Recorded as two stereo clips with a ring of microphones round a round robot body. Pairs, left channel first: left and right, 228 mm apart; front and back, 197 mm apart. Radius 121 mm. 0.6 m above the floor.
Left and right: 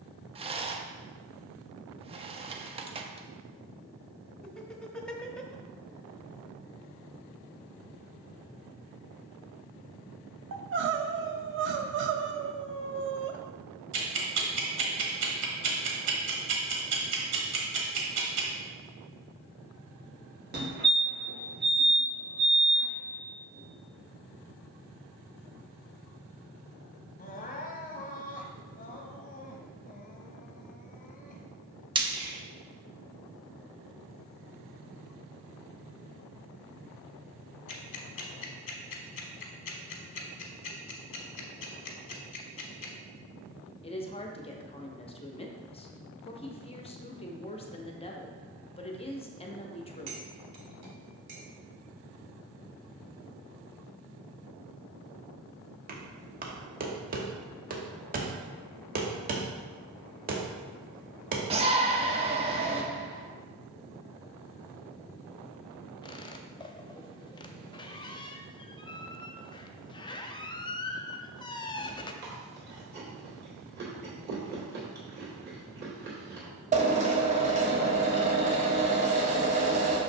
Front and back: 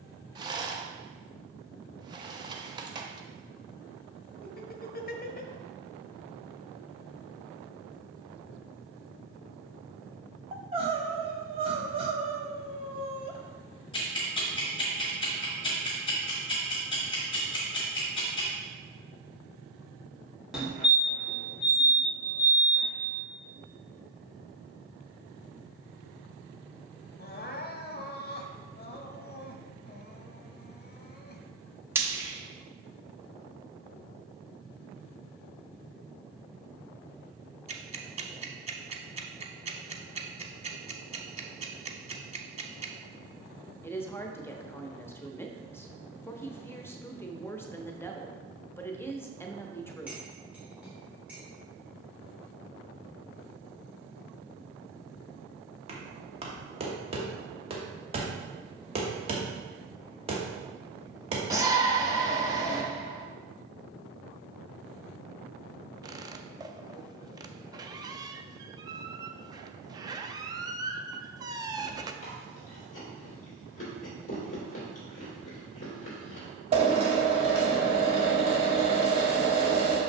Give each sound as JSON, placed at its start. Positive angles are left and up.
{"t": 0.3, "sound": "a rattle", "azimuth_deg": -130, "distance_m": 0.6}
{"t": 4.4, "sound": "laughter", "azimuth_deg": 5, "distance_m": 0.9}
{"t": 10.5, "sound": "crying", "azimuth_deg": -120, "distance_m": 0.7}
{"t": 13.9, "sound": "ticking", "azimuth_deg": -70, "distance_m": 1.4}
{"t": 20.5, "sound": "a fire alarm", "azimuth_deg": -95, "distance_m": 2.0}
{"t": 27.2, "sound": "crying", "azimuth_deg": 35, "distance_m": 0.7}
{"t": 31.9, "sound": "frying", "azimuth_deg": -120, "distance_m": 0.9}
{"t": 37.7, "sound": "ticking", "azimuth_deg": 125, "distance_m": 0.8}
{"t": 43.8, "sound": "a woman speaking", "azimuth_deg": 65, "distance_m": 0.8}
{"t": 50.1, "sound": "cutlery clinking", "azimuth_deg": -95, "distance_m": 1.2}
{"t": 55.9, "sound": "knocking", "azimuth_deg": -125, "distance_m": 1.1}
{"t": 61.5, "sound": "a shout", "azimuth_deg": -125, "distance_m": 0.9}
{"t": 66.0, "sound": "a squeak", "azimuth_deg": 135, "distance_m": 0.5}
{"t": 72.2, "sound": "chewing", "azimuth_deg": -50, "distance_m": 2.5}
{"t": 76.7, "sound": "a drill", "azimuth_deg": -135, "distance_m": 1.6}